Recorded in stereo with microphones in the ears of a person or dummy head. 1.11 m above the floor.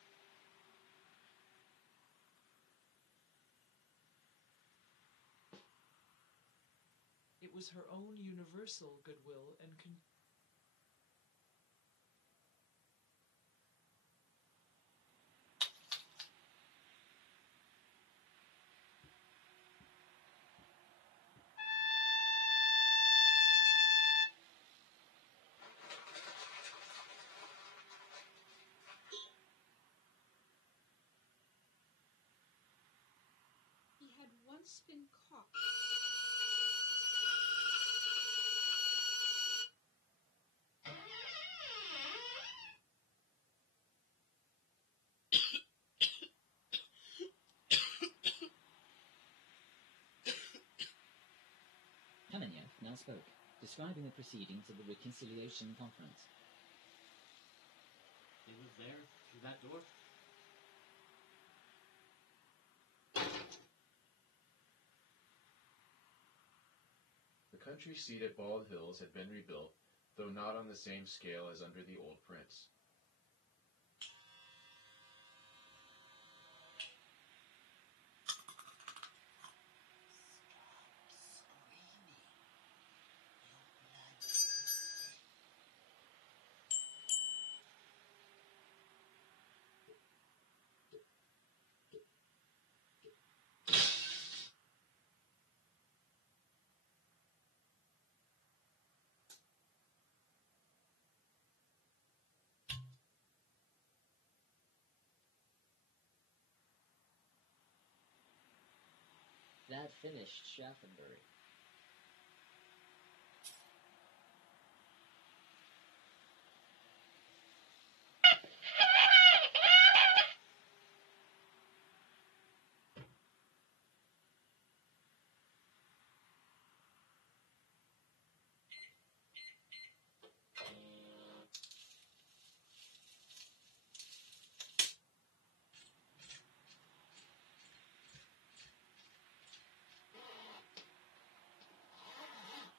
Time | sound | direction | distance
5.5 | a snare drum | centre (ahead or behind) | 0.9 m
7.4 | a woman speaking | 75° left (ahead or behind) | 1.2 m
15.6 | a splash | 5° right (ahead or behind) | 1.3 m
19.0 | footsteps | 20° left (ahead or behind) | 1.2 m
21.6 | a trumpet | 25° left (ahead or behind) | 0.7 m
25.6 | crushing | 55° left (ahead or behind) | 1.0 m
29.1 | a cowbell | 70° right (ahead or behind) | 0.9 m
34.0 | a woman speaking | 20° left (ahead or behind) | 1.1 m
35.5 | a violin | 85° left | 1.3 m
40.8 | a squeak | 65° left (ahead or behind) | 2.5 m
45.3 | a cough | 35° left (ahead or behind) | 0.6 m
52.3 | a man speaking | 35° right (ahead or behind) | 0.5 m
58.5 | a man speaking | 75° left (ahead or behind) | 1.9 m
63.1 | a door slam | 75° left (ahead or behind) | 1.7 m
67.5 | a man speaking | 10° left (ahead or behind) | 1.3 m
74.0 | a buzzer | 30° right (ahead or behind) | 0.9 m
78.3 | chewing | 40° right (ahead or behind) | 0.7 m
80.1 | whispering | 35° right (ahead or behind) | 2.5 m
84.2 | a doorbell | 15° left (ahead or behind) | 1.5 m
86.7 | a bell | 65° left (ahead or behind) | 1.3 m
89.9 | a pop | 70° left (ahead or behind) | 2.5 m
93.7 | breaking glass | 70° right (ahead or behind) | 2 m
99.3 | a dropped coin | 45° right (ahead or behind) | 1.6 m
102.7 | a pop | 35° right (ahead or behind) | 2 m
109.7 | a man speaking | 30° right (ahead or behind) | 0.6 m
113.4 | keys jangling | 55° right (ahead or behind) | 2.0 m
118.2 | a scream | 40° right (ahead or behind) | 0.5 m
123.0 | a thud | 55° right (ahead or behind) | 2.5 m
128.7 | a microwave | 80° right | 1.5 m
131.5 | a pop | 50° right (ahead or behind) | 2 m
135.7 | a squeak | 60° right (ahead or behind) | 2.5 m
140.1 | a zipper | 10° left (ahead or behind) | 1.3 m